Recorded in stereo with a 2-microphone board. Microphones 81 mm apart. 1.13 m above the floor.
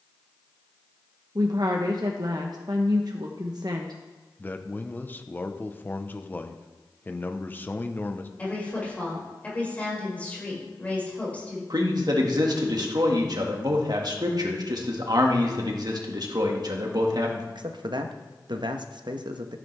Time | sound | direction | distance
1.4 | a woman speaking | 55° right (ahead or behind) | 1.0 m
4.4 | a man speaking | 25° left (ahead or behind) | 0.8 m
8.4 | a woman speaking | 20° left (ahead or behind) | 5.5 m
11.7 | a man speaking | 60° right (ahead or behind) | 1.8 m
17.6 | a man speaking | 70° right (ahead or behind) | 1.0 m